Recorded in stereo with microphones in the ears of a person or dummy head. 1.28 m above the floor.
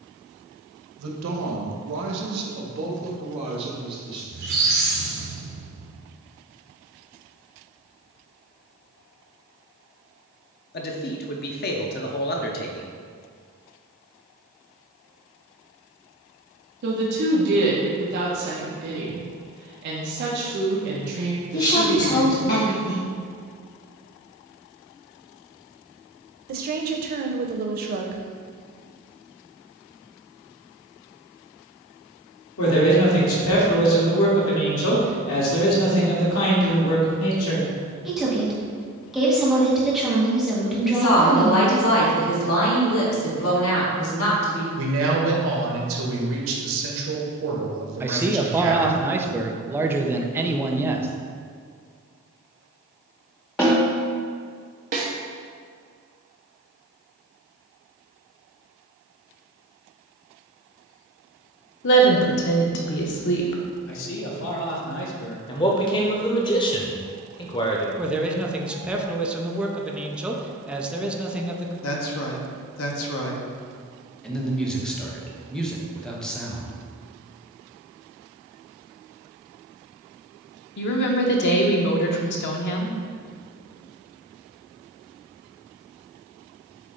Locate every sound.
1.0 s a man speaking: 80° right, 1.2 m; by 4.2 s 25° right (ahead or behind), 1.9 m
4.3 s a squeak: 55° right (ahead or behind), 1.7 m
10.7 s a man speaking: 45° left (ahead or behind), 0.7 m
16.8 s a woman speaking: 60° right (ahead or behind), 1.0 m
21.5 s a woman speaking: 40° left (ahead or behind), 1.1 m
26.5 s a woman speaking: 50° right (ahead or behind), 0.7 m
32.6 s a man speaking: 85° left, 2.0 m
38.0 s a woman speaking: centre (ahead or behind), 1.7 m
40.8 s a woman speaking: 80° left, 1.9 m
44.8 s a man speaking: 75° right (ahead or behind), 1.4 m
48.0 s a man speaking: 15° right (ahead or behind), 0.6 m
53.6 s a snare drum: 10° left (ahead or behind), 1.0 m
54.9 s a snare drum: 45° right (ahead or behind), 1.2 m
61.8 s a woman speaking: 65° left (ahead or behind), 0.9 m
63.9 s a man speaking: 70° left (ahead or behind), 1.2 m
65.5 s a man speaking: 25° left (ahead or behind), 0.7 m
68.0 s a man speaking: 5° right (ahead or behind), 0.6 m
71.8 s a man speaking: 75° left (ahead or behind), 1.0 m
74.2 s a man speaking: 5° left (ahead or behind), 1.1 m
80.8 s a woman speaking: 60° left (ahead or behind), 0.8 m